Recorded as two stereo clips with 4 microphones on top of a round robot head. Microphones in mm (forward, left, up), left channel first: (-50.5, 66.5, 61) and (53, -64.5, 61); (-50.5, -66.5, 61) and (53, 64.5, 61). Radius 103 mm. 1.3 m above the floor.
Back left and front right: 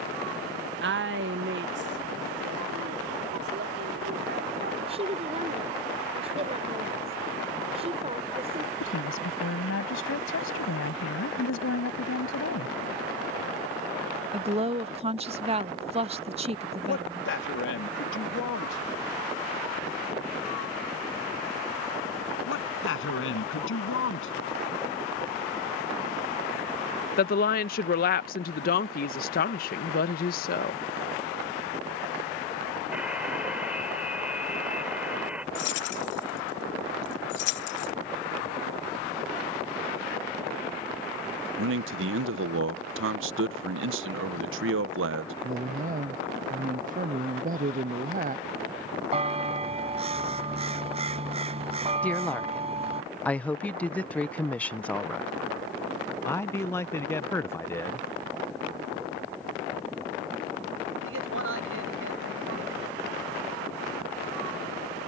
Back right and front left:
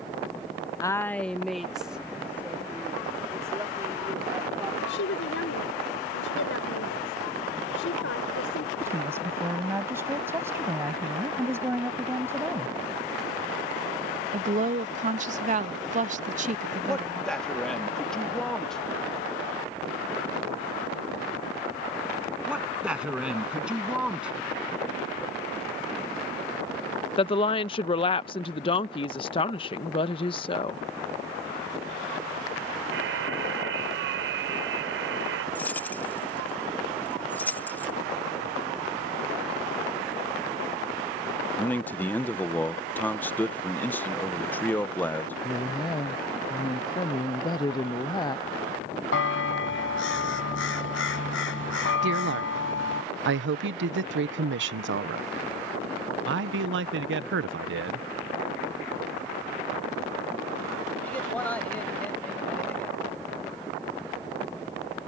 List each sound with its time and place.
0.8 s a woman speaking: 55° right; by 4.7 s 20° right
4.8 s a woman speaking: 110° right
8.8 s a woman speaking: 130° left
14.3 s a woman speaking: 5° left
16.9 s a man speaking: 145° left
22.5 s a man speaking: 135° left
27.2 s a woman speaking: 170° left
32.9 s a buzzer: 30° left
35.5 s keys jangling: 150° left
41.6 s a man speaking: 50° right
45.4 s a woman speaking: 70° right
49.1 s a bell: 110° right
52.0 s a woman speaking: 45° left
56.2 s a man speaking: 50° left
61.0 s a man speaking: 45° right